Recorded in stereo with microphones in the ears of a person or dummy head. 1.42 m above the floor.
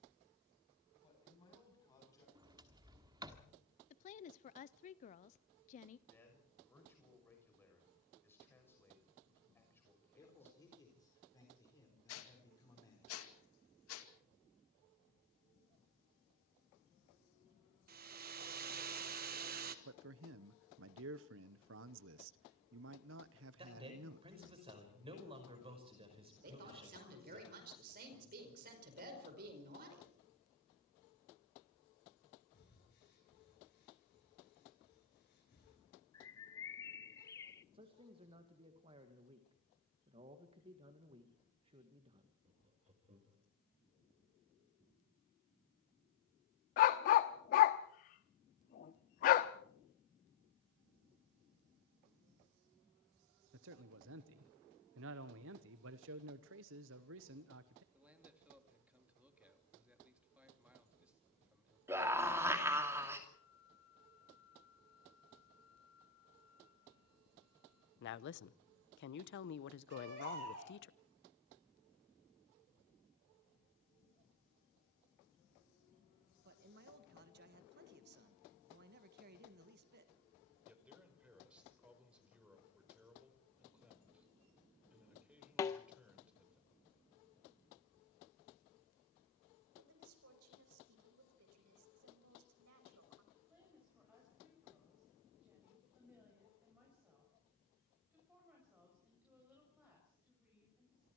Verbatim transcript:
But in my own project... The plan is for us three girls, Jenny... Then, virtual regularity is translated to actual chaos. Of course, it is, thanks to him, that I have become a man. But for him, my dear friend Franz Liszt, you might not have that had day, a note. Prince Vasily no longer boasted of his They thought he sounded very much the same as being sent to bed for being naughty. Such things are not to be acquired in a week, but all that could be done in a week should be done. It certainly was empty. And not only empty, but it showed no traces of recent occupation. The land that Philip had come to look at was at least five miles distant from Hillsborough. Now listen, can you tell me what is going wrong with teacher? But in my old cottage I had plenty of sun, though I never carried in the least bit. Yet there in Paris, the problems of Europe were terrible and clement, and an occasional return to the... The misfortune of speaking with bitterness is a most natural one. The plan is for us three girls, Jenny, Amelia, and myself, to form ourselves into a little class to read and to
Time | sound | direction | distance
1.0 | a man speaking | 25° left (ahead or behind) | 9 m
2.4 | a sliding door | 20° right (ahead or behind) | 1.4 m
3.9 | a woman speaking | 40° left (ahead or behind) | 0.6 m
6.1 | a man speaking | 10° left (ahead or behind) | 6.5 m
10.2 | a man speaking | 20° left (ahead or behind) | 4.5 m
12.1 | a whoosh | 70° left (ahead or behind) | 2.5 m
17.9 | a hair dryer | 45° right (ahead or behind) | 1.1 m
19.9 | a man speaking | 65° right (ahead or behind) | 0.9 m
23.6 | a man speaking | 30° right (ahead or behind) | 5.5 m
26.4 | a woman speaking | 50° right (ahead or behind) | 5 m
32.5 | breathing | 55° left (ahead or behind) | 7.5 m
36.1 | a bird | 15° left (ahead or behind) | 0.5 m
37.7 | a man speaking | 30° right (ahead or behind) | 1.8 m
42.4 | laughter | 35° right (ahead or behind) | 3.5 m
46.8 | a dog barking | 35° left (ahead or behind) | 1.0 m
53.5 | a man speaking | 70° right (ahead or behind) | 1.1 m
57.9 | a man speaking | 5° right (ahead or behind) | 3 m
61.9 | a scream | 15° right (ahead or behind) | 2.5 m
63.3 | a flute | 90° left | 7.5 m
68.0 | a woman speaking | 55° left (ahead or behind) | 0.8 m
69.9 | a baby crying | 55° right (ahead or behind) | 8.5 m
76.5 | a man speaking | 50° right (ahead or behind) | 1.6 m
80.7 | a man speaking | 5° right (ahead or behind) | 4.5 m
85.6 | a snare drum | 15° left (ahead or behind) | 0.7 m
89.8 | a woman speaking | 80° right | 5.5 m
93.3 | a woman speaking | 10° right (ahead or behind) | 7 m